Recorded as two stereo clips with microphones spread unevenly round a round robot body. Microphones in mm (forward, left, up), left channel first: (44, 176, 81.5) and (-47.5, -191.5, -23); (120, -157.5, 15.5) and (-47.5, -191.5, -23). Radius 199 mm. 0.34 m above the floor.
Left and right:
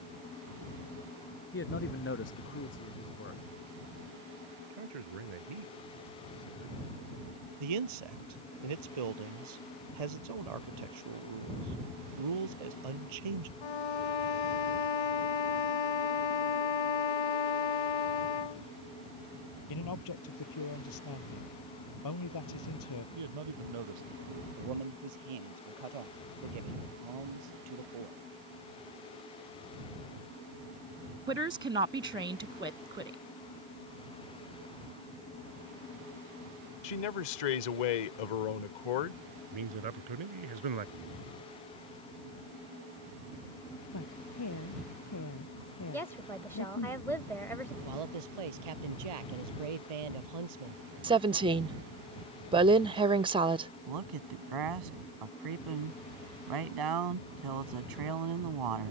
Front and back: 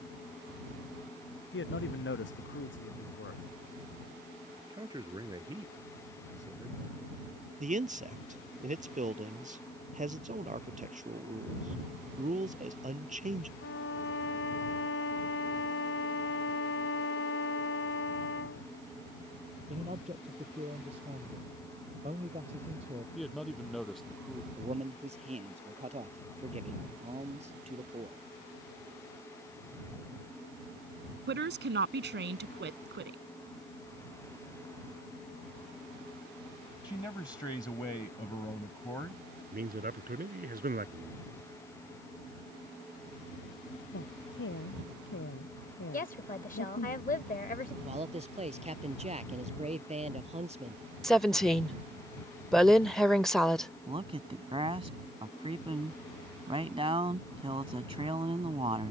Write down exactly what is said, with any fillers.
He had not even noticed the cruelty of his work. Structures bring the heat, he considered. The insect, in its buildings, has its own architectural rules, rules as unchangeable as the earth. In an object of the pure understanding, only that is interpreted. He had not even noticed the cruelty. The woman whose hands were cut off for giving alms to the poor. Quitters cannot be trained to quit quitting. She never strays away of her own accord. It means that opportunity has been lacking. Yes, replied the shell. I have lived there ever since. While at this place, Captain Jack and his brave band of huntsmen. seventeen. Berlin herring salad. Look at the grass a creeping right down till it's a trailing in the water.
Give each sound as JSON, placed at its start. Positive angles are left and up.
{"t": 1.5, "sound": "a man speaking", "azimuth_deg": 15}
{"t": 4.6, "sound": "a man speaking", "azimuth_deg": -100}
{"t": 7.6, "sound": "a man speaking", "azimuth_deg": -120}
{"t": 13.6, "sound": "a violin", "azimuth_deg": 50}
{"t": 19.7, "sound": "a man speaking", "azimuth_deg": 115}
{"t": 23.1, "sound": "a man speaking", "azimuth_deg": -75}
{"t": 24.6, "sound": "a man speaking", "azimuth_deg": -115}
{"t": 31.3, "sound": "a woman speaking", "azimuth_deg": -175}
{"t": 36.8, "sound": "a man speaking", "azimuth_deg": 95}
{"t": 39.5, "sound": "a man speaking", "azimuth_deg": -135}
{"t": 43.9, "sound": "a woman speaking", "azimuth_deg": 25}
{"t": 45.9, "sound": "a woman speaking", "azimuth_deg": -20}
{"t": 47.8, "sound": "a man speaking", "azimuth_deg": -115}
{"t": 51.0, "sound": "a woman speaking", "azimuth_deg": -100}
{"t": 53.9, "sound": "a man speaking", "azimuth_deg": -110}